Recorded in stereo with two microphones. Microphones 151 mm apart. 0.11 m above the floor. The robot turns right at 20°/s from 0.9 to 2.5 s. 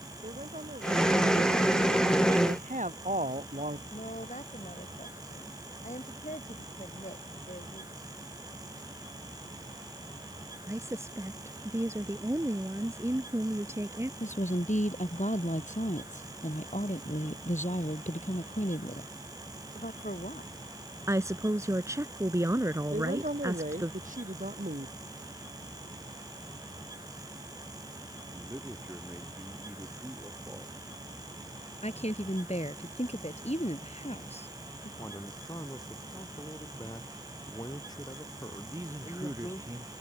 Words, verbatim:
They have all long. No, that's another thing. I am prepared to admit there is. I suspect these are the only ones in whom you take interest. This was indeed a godlike science, and I ardently desired to become acquainted with it. But for what? I suppose your check will be honored, all right? Asked way, the... But she did not move. Literature may be either true or false. I can't even bear to think of it, even in the house. When the sun was the calculated back when it should have occurred, these intruders came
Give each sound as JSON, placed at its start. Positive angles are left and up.
{"t": 0.2, "sound": "a woman speaking", "side_deg": -55}
{"t": 2.5, "sound": "a man speaking", "side_deg": -55}
{"t": 3.9, "sound": "a woman speaking", "side_deg": 55}
{"t": 10.7, "sound": "a woman speaking", "side_deg": -20}
{"t": 14.2, "sound": "a woman speaking", "side_deg": 55}
{"t": 19.8, "sound": "a woman speaking", "side_deg": 65}
{"t": 21.1, "sound": "a woman speaking", "side_deg": -20}
{"t": 22.9, "sound": "a woman speaking", "side_deg": -60}
{"t": 28.3, "sound": "a man speaking", "side_deg": -10}
{"t": 31.8, "sound": "a woman speaking", "side_deg": 45}
{"t": 35.0, "sound": "a man speaking", "side_deg": 25}
{"t": 38.7, "sound": "a man speaking", "side_deg": -20}